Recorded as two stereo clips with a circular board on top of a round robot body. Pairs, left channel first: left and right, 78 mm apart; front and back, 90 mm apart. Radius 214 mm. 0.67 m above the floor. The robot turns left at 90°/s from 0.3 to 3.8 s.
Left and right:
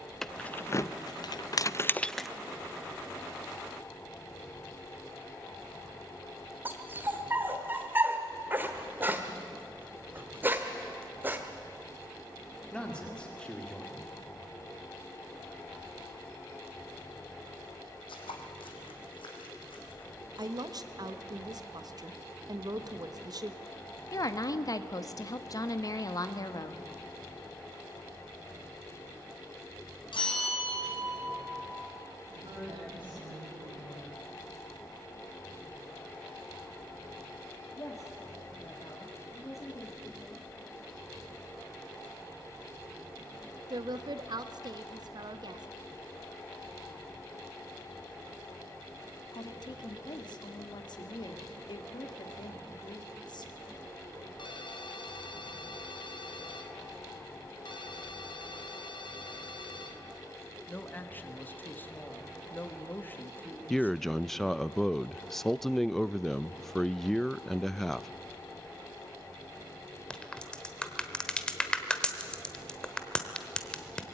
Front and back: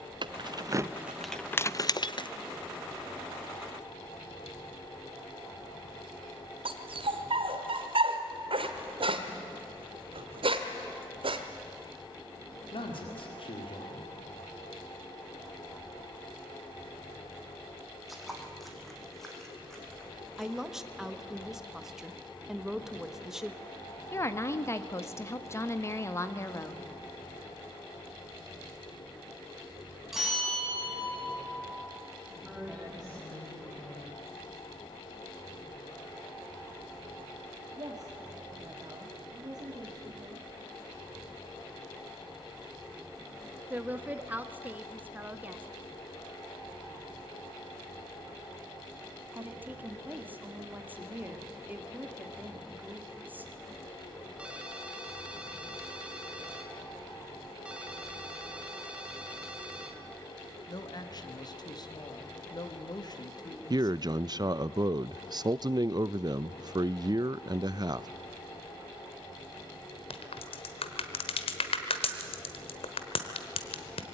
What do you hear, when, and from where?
0.2 s keys jangling: 175° left, 0.7 m; by 2.3 s 5° right, 0.7 m
6.7 s a dog barking: 155° right, 1.3 m
12.7 s a man speaking: 15° left, 2 m
18.1 s footsteps: 90° left, 2.5 m; by 20.5 s 85° left, 3.5 m
20.4 s a woman speaking: 95° right, 1.6 m
24.1 s a woman speaking: 55° left, 1.5 m
30.1 s a bell: 90° left, 8.5 m
32.3 s a woman speaking: 80° right, 8.5 m
37.7 s a woman speaking: 140° left, 2.5 m
43.7 s a woman speaking: 110° right, 1.3 m
49.3 s a woman speaking: 110° left, 2 m
54.4 s a ringtone: 100° left, 2 m
60.7 s a man speaking: 30° left, 1.9 m
63.7 s a man speaking: 175° left, 0.5 m
70.1 s a crack: 10° left, 1.1 m